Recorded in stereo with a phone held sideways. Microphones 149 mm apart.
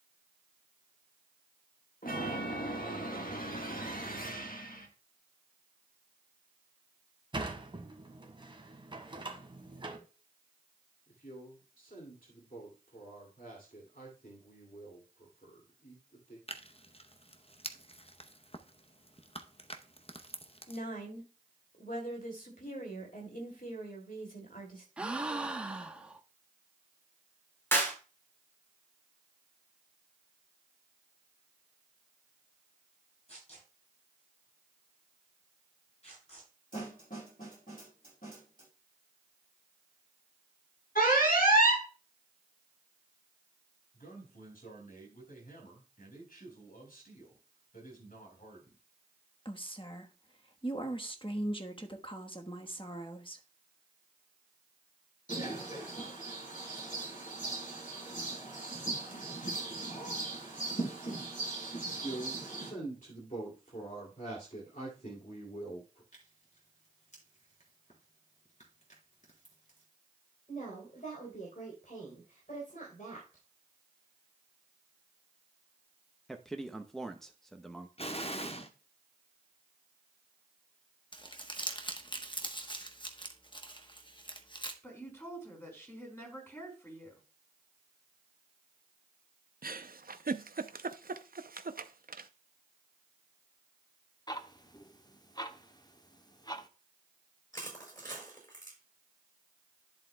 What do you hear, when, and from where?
2.0 s a chime: 70° left (ahead or behind), 1.4 m
7.3 s a sliding door: 35° right (ahead or behind), 1.4 m
11.1 s a man speaking: 75° left (ahead or behind), 2.5 m
16.5 s tearing paper: 40° left (ahead or behind), 0.7 m
20.7 s a woman speaking: 70° left (ahead or behind), 2 m
25.0 s a gasp: 10° right (ahead or behind), 0.8 m
27.7 s a clap: 15° left (ahead or behind), 3 m
33.3 s tearing paper: 45° left (ahead or behind), 6 m
36.7 s a snare drum: 65° left (ahead or behind), 5 m
41.0 s an alarm: 85° left, 6 m
43.9 s a man speaking: 75° left (ahead or behind), 4 m
49.5 s a woman speaking: 35° left (ahead or behind), 1.1 m
55.3 s a bird: 65° left (ahead or behind), 4 m
61.9 s a man speaking: 60° left (ahead or behind), 2.5 m
66.1 s tearing paper: 55° left (ahead or behind), 4 m
70.5 s a woman speaking: 65° left (ahead or behind), 3.5 m
76.3 s a man speaking: 5° left (ahead or behind), 0.7 m
78.0 s an explosion: 45° left (ahead or behind), 0.8 m
81.1 s crumpling: 35° left (ahead or behind), 1.0 m
84.8 s a woman speaking: 15° left (ahead or behind), 4 m
89.6 s a giggle: 80° right, 0.6 m
94.3 s ticking: 30° left (ahead or behind), 0.7 m
97.5 s crushing: 25° left (ahead or behind), 5.5 m